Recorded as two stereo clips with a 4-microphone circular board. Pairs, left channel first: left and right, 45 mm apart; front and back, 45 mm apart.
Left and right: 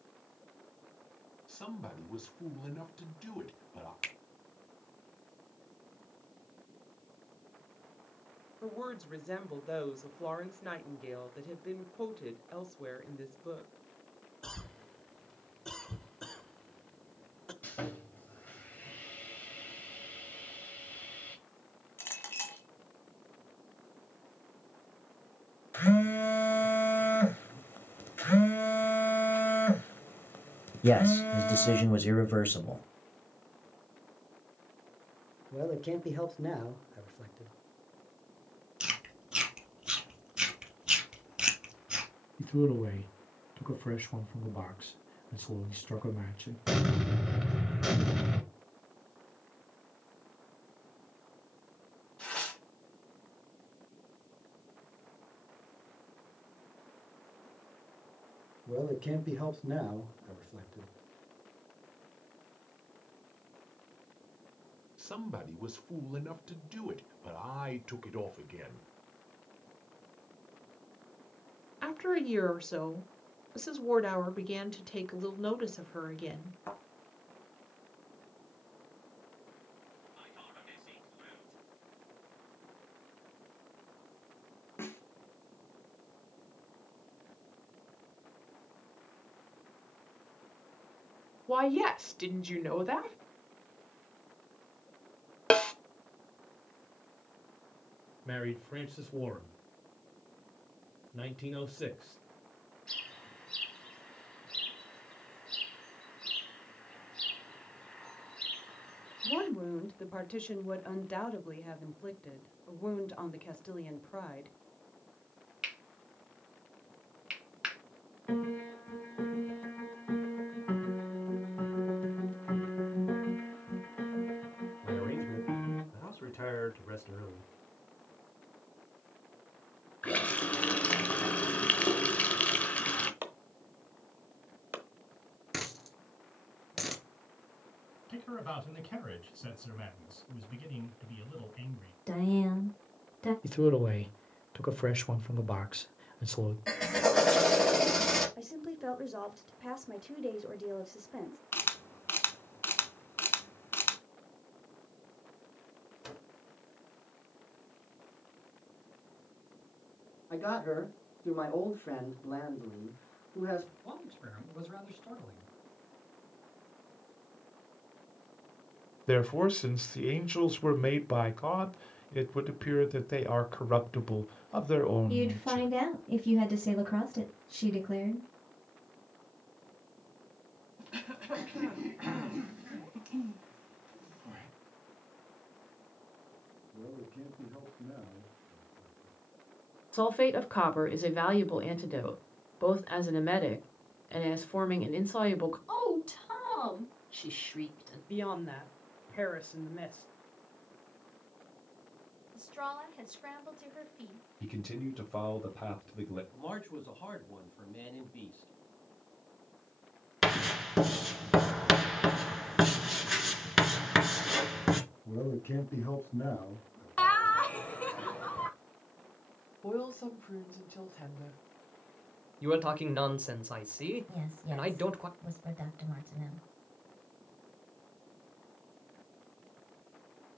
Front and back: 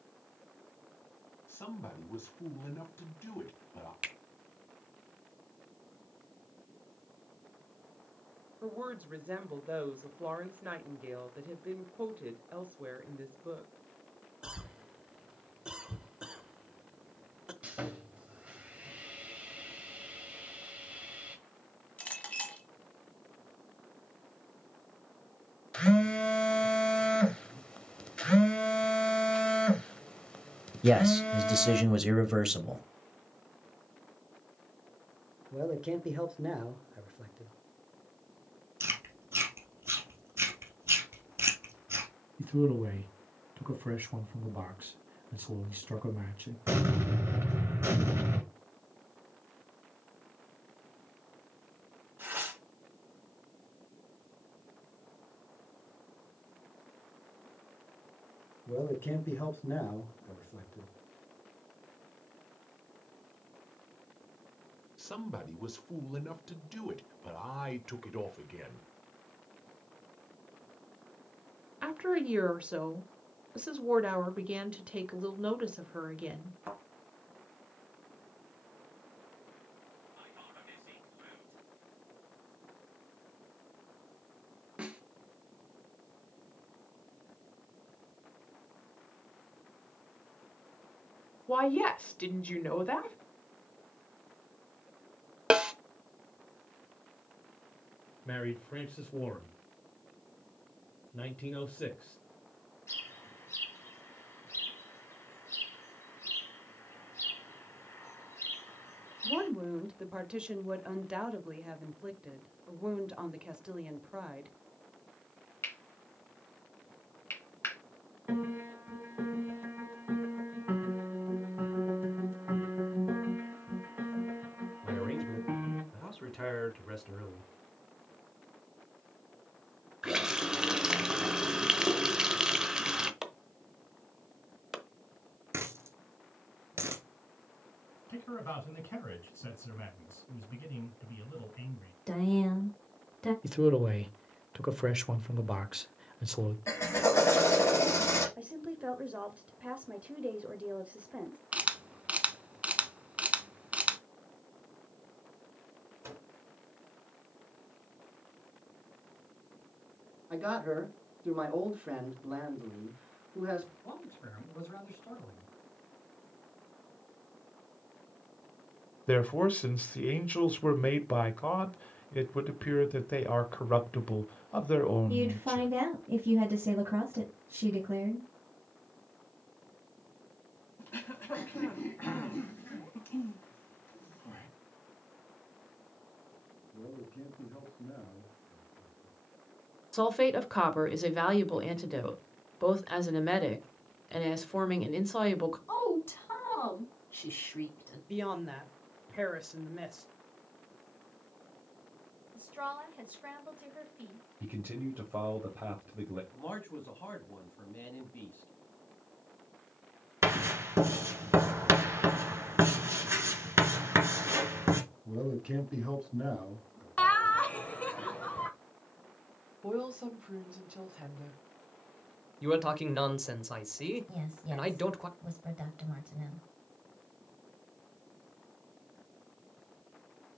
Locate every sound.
1.5 s a man speaking: 15° left, 2 m
4.0 s a finger snap: 140° left, 1.1 m
8.6 s a woman speaking: 170° left, 1.1 m
14.4 s a cough: 150° left, 0.8 m
17.6 s sawing: 130° left, 1.8 m
22.0 s a clink: 60° left, 1.6 m
25.7 s a phone buzzing: 65° left, 0.9 m
30.8 s a man speaking: 105° left, 1.3 m
35.5 s a man speaking: 170° left, 1.1 m
38.8 s chewing: 165° right, 1.8 m
42.4 s a man speaking: 140° left, 2 m
46.7 s an explosion: 175° right, 3.5 m
52.2 s tearing paper: 155° left, 2.5 m
58.7 s a man speaking: 20° right, 2.5 m
65.0 s a man speaking: 100° right, 0.8 m
71.8 s a woman speaking: 155° left, 1.0 m
76.7 s a thud: 135° left, 2 m
80.2 s whispering: 160° right, 2.5 m
84.8 s a snare drum: 115° left, 1.3 m
91.5 s a woman speaking: 20° right, 1.1 m
95.5 s a snare drum: 135° left, 0.7 m
98.2 s a man speaking: 5° right, 1.5 m
102.9 s a bird: 15° left, 3.5 m
109.2 s a woman speaking: 130° left, 1.2 m
115.6 s cutlery clinking: 15° right, 2 m
118.3 s a piano: 145° left, 2.5 m
124.8 s a man speaking: 90° left, 2 m
130.0 s a running tap: 120° left, 0.9 m
133.2 s chopping: 100° right, 1.1 m
135.5 s a dropped coin: straight behind, 1.2 m
138.1 s a man speaking: 15° left, 3.5 m
142.1 s a woman speaking: 60° left, 1.2 m
143.4 s a man speaking: 125° left, 0.9 m
146.7 s a drill: 5° left, 3 m
148.4 s a woman speaking: 165° right, 1.0 m
151.5 s a camera shutter: 120° left, 0.7 m
156.0 s a microwave: 175° right, 3 m
160.3 s a man speaking: 125° left, 3 m
163.8 s a man speaking: 10° left, 3.5 m
169.1 s a man speaking: 35° left, 1.1 m
175.1 s a woman speaking: 170° left, 2.0 m
180.8 s throat clearing: 30° right, 2.5 m
186.7 s a man speaking: 25° right, 3 m
189.9 s a woman speaking: 80° left, 1.2 m
195.7 s a woman speaking: 30° left, 2.5 m
198.1 s a man speaking: 105° left, 1.3 m
202.3 s a woman speaking: 145° right, 1.9 m
204.4 s a man speaking: 170° left, 1.6 m
206.3 s a man speaking: 35° left, 2 m
210.2 s writing: 175° right, 1.8 m
215.1 s a man speaking: 115° left, 2.5 m
217.0 s laughter: 45° left, 1.3 m
219.6 s a woman speaking: 130° left, 2 m
222.4 s a man speaking: 105° right, 1.0 m
224.1 s a woman speaking: 120° right, 2 m